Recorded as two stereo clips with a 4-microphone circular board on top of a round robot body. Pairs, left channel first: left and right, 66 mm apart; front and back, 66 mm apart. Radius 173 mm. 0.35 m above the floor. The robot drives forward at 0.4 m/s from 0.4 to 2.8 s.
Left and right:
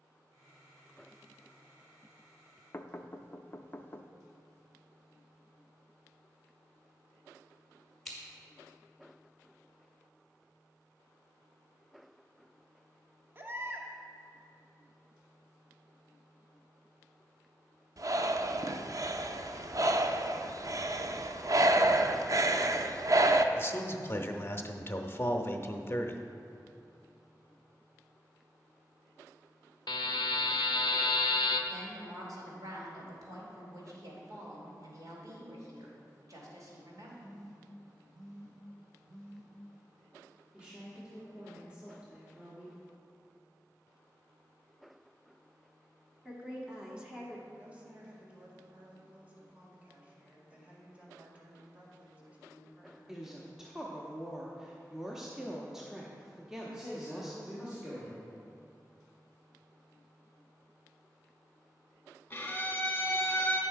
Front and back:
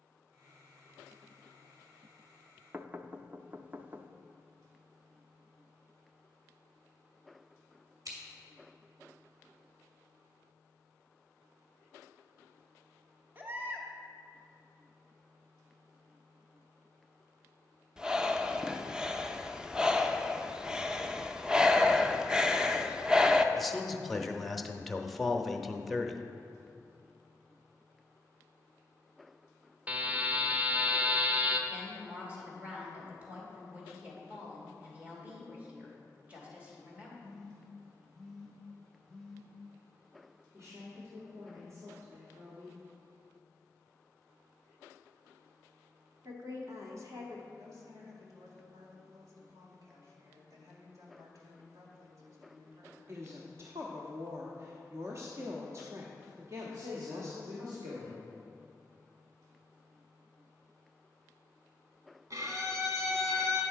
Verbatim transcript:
The scenes of pleasure lasted until the fall of eighteen thirty. Then the marks on the ground at the point from which he had fallen and the L B were here, just as he remembered. Be sure and get to a coordinated source, Doctor Elby. Her great eyes haggard. No sooner had the door to the parlor closed upon the cashier than Henry Dunbar turned abruptly to his new partner. It is a tug of war. Your skill and strength against the best in skill.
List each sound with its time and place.
2.7 s knocking: 125° left, 0.6 m; by 4.1 s 130° left, 0.6 m
8.1 s scissors: 175° left, 2.5 m
13.3 s a baby crying: 130° right, 1.1 m
18.0 s breathing: 105° right, 0.6 m
23.6 s a man speaking: 85° left, 0.9 m
29.9 s a buzzer: 110° left, 0.5 m
31.7 s a woman speaking: 115° right, 2.5 m
37.2 s a phone buzzing: 95° right, 2.5 m
40.5 s a woman speaking: 160° right, 1.9 m
46.2 s a woman speaking: 160° right, 1.8 m
47.6 s a woman speaking: 155° right, 2 m
53.1 s a woman speaking: 175° right, 1.0 m
56.6 s a man speaking: 165° right, 1.8 m
62.3 s a violin: 150° left, 1.3 m